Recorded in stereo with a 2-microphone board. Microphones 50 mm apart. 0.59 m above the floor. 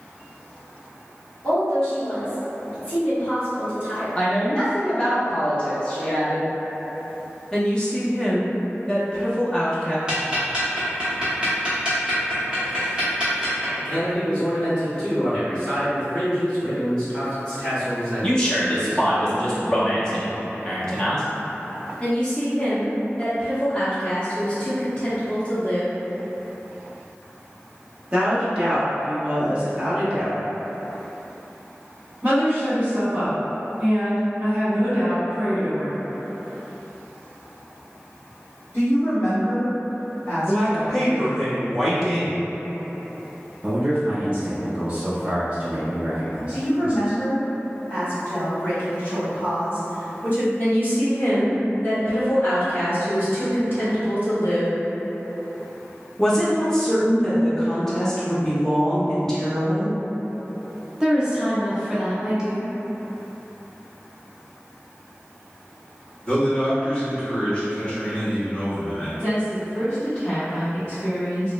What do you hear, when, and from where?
1.4 s a woman speaking: 20° left (ahead or behind), 1.1 m; by 4.0 s 45° left (ahead or behind), 2 m
4.2 s a woman speaking: 15° left (ahead or behind), 0.7 m
7.5 s a woman speaking: 15° left (ahead or behind), 0.6 m
10.1 s ticking: 20° right (ahead or behind), 0.9 m
13.8 s a man speaking: 20° left (ahead or behind), 1.7 m
18.2 s a man speaking: 10° left (ahead or behind), 0.6 m
22.0 s a woman speaking: 20° left (ahead or behind), 0.6 m
28.1 s a woman speaking: 20° right (ahead or behind), 0.9 m
32.2 s a woman speaking: 30° right (ahead or behind), 1.4 m
38.7 s a woman speaking: 35° left (ahead or behind), 1.5 m
40.4 s a man speaking: 5° left (ahead or behind), 0.9 m
43.6 s a man speaking: 20° right (ahead or behind), 0.6 m
46.5 s a woman speaking: 45° left (ahead or behind), 1.6 m
50.6 s a woman speaking: 40° left (ahead or behind), 1.1 m
56.2 s a woman speaking: 10° left (ahead or behind), 0.7 m
61.0 s a woman speaking: 20° right (ahead or behind), 0.7 m
66.3 s a man speaking: 20° left (ahead or behind), 1.3 m
69.2 s a woman speaking: 25° left (ahead or behind), 1.2 m